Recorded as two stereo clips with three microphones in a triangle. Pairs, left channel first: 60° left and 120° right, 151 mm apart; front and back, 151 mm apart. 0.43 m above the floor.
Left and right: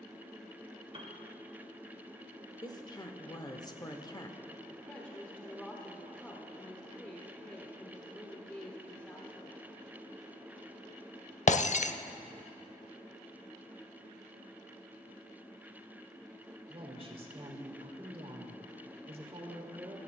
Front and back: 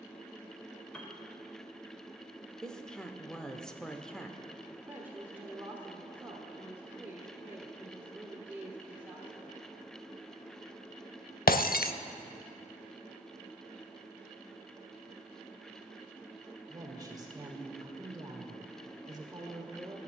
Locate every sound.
0.9 s a piano: 80° right, 1.4 m
2.6 s a woman speaking: 80° left, 0.8 m
4.9 s a woman speaking: 125° left, 1.3 m
11.5 s breaking glass: 20° left, 0.5 m
16.7 s a woman speaking: 135° right, 1.5 m